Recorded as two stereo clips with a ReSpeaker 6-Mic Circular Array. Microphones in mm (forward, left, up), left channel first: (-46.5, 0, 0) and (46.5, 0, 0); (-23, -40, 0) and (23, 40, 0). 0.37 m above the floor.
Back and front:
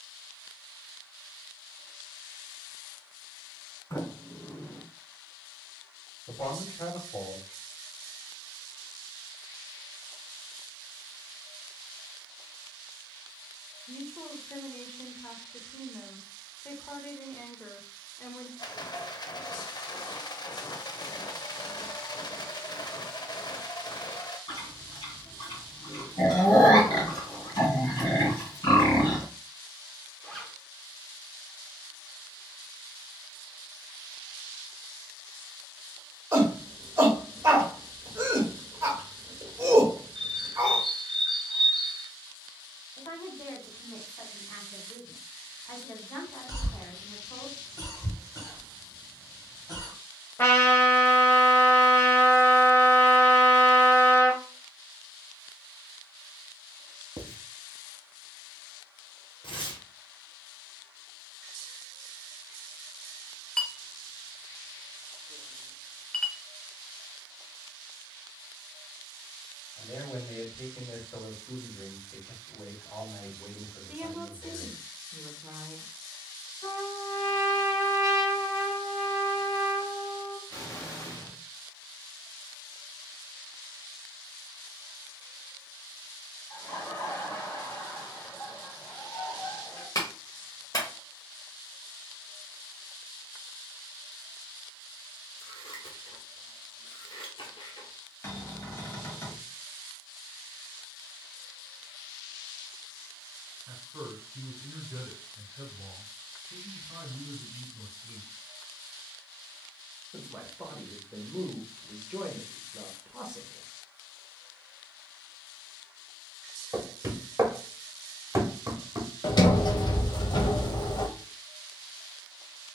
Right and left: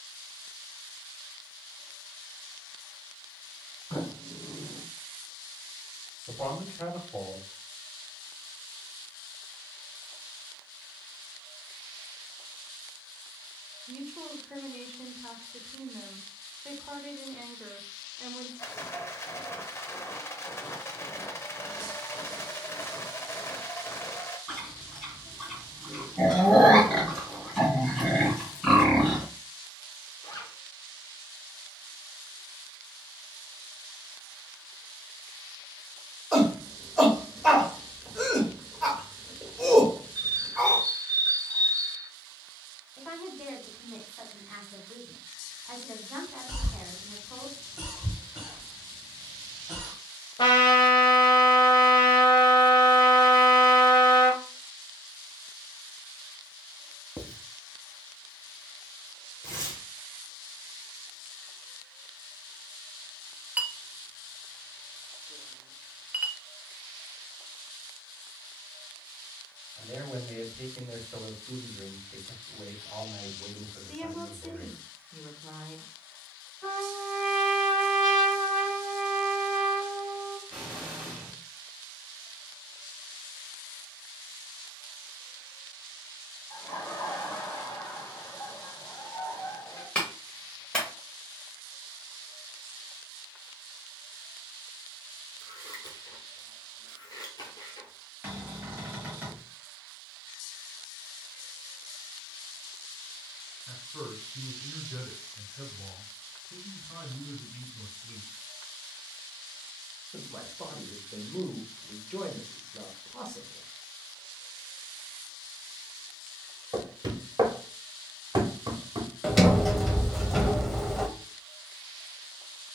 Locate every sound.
3.9 s a sliding door: 130° right, 1.7 m
6.3 s a man speaking: 165° left, 1.7 m
13.9 s a woman speaking: 135° left, 0.9 m
18.6 s a rattle: 170° right, 0.5 m
24.5 s chewing: 155° left, 2.5 m
30.2 s a zipper: 100° right, 1.2 m
36.3 s a shout: 30° right, 1.4 m
40.1 s a bird: 20° left, 0.6 m
43.0 s a woman speaking: 145° left, 2.5 m
46.5 s a cough: 145° left, 2.5 m
50.4 s a trumpet: 120° right, 0.9 m
57.2 s writing: 15° right, 0.5 m
59.4 s tearing paper: 175° right, 1.4 m
63.6 s a clink: 115° left, 0.5 m
69.8 s a man speaking: 155° left, 2 m
73.9 s a woman speaking: 40° right, 0.8 m
76.6 s a trumpet: 150° left, 2 m
80.5 s an explosion: 140° left, 2.0 m
86.5 s laughter: 155° right, 1.8 m
90.0 s a clap: 165° left, 1.3 m
95.4 s scissors: 160° right, 1.4 m
98.2 s a cupboard door: 125° left, 1.4 m
103.7 s a man speaking: 40° right, 2.0 m
110.1 s a man speaking: 60° right, 0.9 m
116.7 s knocking: 40° left, 0.8 m
119.2 s a sliding door: 150° left, 0.5 m